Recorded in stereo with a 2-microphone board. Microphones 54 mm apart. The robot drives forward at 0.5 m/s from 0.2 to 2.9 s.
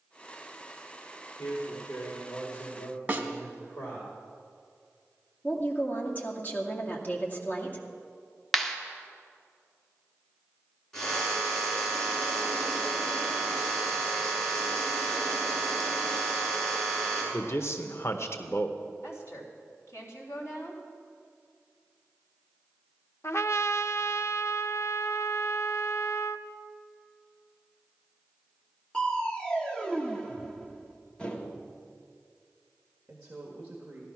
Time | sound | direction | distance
1.4 | a man speaking | 70° left (ahead or behind) | 3.5 m
3.1 | a snare drum | 30° right (ahead or behind) | 1.4 m
5.4 | a woman speaking | 35° left (ahead or behind) | 2.5 m
8.5 | a clap | 5° left (ahead or behind) | 1.2 m
10.9 | a drill | 5° left (ahead or behind) | 5.5 m
17.3 | a man speaking | 55° left (ahead or behind) | 0.8 m
19.0 | a woman speaking | 55° left (ahead or behind) | 3.5 m
23.2 | a trumpet | 60° left (ahead or behind) | 0.5 m
28.9 | crushing | 20° left (ahead or behind) | 1.5 m
33.1 | a woman speaking | 25° right (ahead or behind) | 1.7 m